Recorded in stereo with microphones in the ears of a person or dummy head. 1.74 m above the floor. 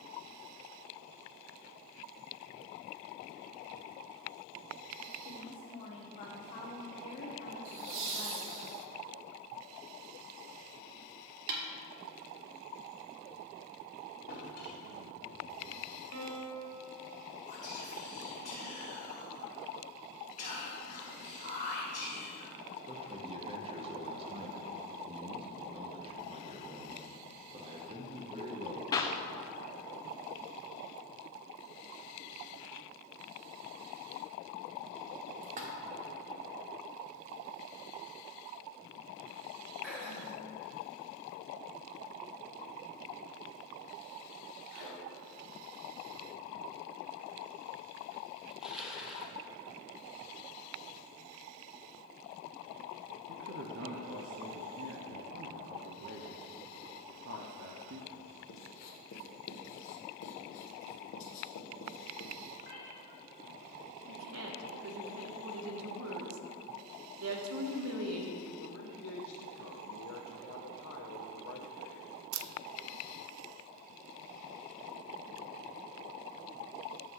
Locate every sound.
5.2 s a woman speaking: 35° left (ahead or behind), 1.0 m
7.7 s laughter: 70° right (ahead or behind), 1.4 m
11.5 s a snare drum: 55° right (ahead or behind), 1.0 m
14.3 s a drawer: 45° left (ahead or behind), 2 m
16.1 s a piano: 75° right (ahead or behind), 2.5 m
17.5 s whispering: 40° left (ahead or behind), 2 m
22.9 s a man speaking: 30° right (ahead or behind), 0.9 m
28.9 s a clap: 15° left (ahead or behind), 0.5 m
35.4 s a splash: 40° right (ahead or behind), 1.0 m
39.8 s throat clearing: 5° right (ahead or behind), 2.5 m
44.7 s a thud: 50° right (ahead or behind), 2.5 m
48.5 s crushing: centre (ahead or behind), 1.5 m
53.3 s a man speaking: 55° right (ahead or behind), 0.6 m
58.5 s writing: 65° left (ahead or behind), 1.1 m
62.6 s a cat meowing: 45° right (ahead or behind), 1.3 m
64.1 s a woman speaking: 80° right, 1.1 m
68.6 s a man speaking: 90° left, 0.6 m
72.3 s a camera shutter: 70° right (ahead or behind), 0.5 m